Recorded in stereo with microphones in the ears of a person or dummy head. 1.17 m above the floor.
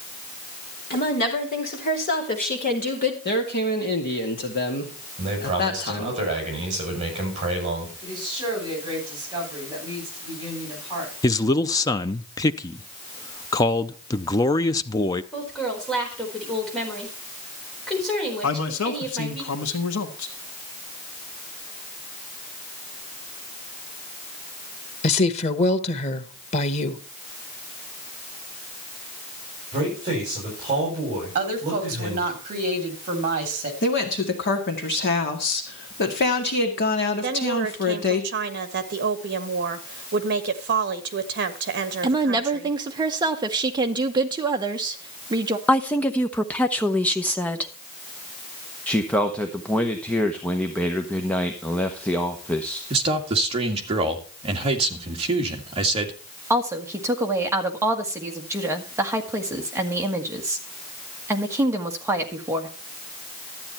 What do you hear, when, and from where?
0.9 s a woman speaking: 50° left (ahead or behind), 5 m; by 3.1 s 40° left (ahead or behind), 2.5 m
3.2 s a man speaking: 50° left (ahead or behind), 2 m
5.2 s a man speaking: 35° right (ahead or behind), 8 m
8.0 s a woman speaking: 20° right (ahead or behind), 9 m
11.2 s a man speaking: 20° left (ahead or behind), 0.5 m
15.3 s a woman speaking: centre (ahead or behind), 4 m
18.4 s a man speaking: 80° left, 1.5 m
25.0 s a woman speaking: 35° left (ahead or behind), 1.2 m
29.7 s a man speaking: 25° right (ahead or behind), 7.5 m
31.4 s a woman speaking: 45° right (ahead or behind), 3.5 m
33.8 s a woman speaking: 55° left (ahead or behind), 2.0 m
37.2 s a woman speaking: 55° right (ahead or behind), 1.5 m
42.0 s a woman speaking: 25° right (ahead or behind), 1.0 m
45.7 s a woman speaking: 10° left (ahead or behind), 1.0 m
48.9 s a man speaking: 5° left (ahead or behind), 1.0 m
52.9 s a man speaking: 30° right (ahead or behind), 2 m
56.5 s a woman speaking: 15° right (ahead or behind), 1.7 m